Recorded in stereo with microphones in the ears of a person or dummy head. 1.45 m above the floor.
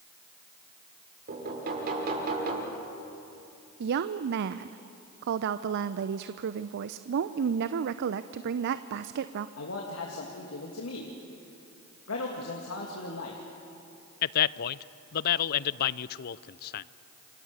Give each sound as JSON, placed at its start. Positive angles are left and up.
{"t": 1.3, "sound": "knocking", "side_deg": -55, "distance_m": 5.0}
{"t": 3.8, "sound": "a woman speaking", "side_deg": -60, "distance_m": 0.6}
{"t": 9.6, "sound": "a man speaking", "side_deg": 85, "distance_m": 2.5}
{"t": 14.2, "sound": "a man speaking", "side_deg": 50, "distance_m": 0.6}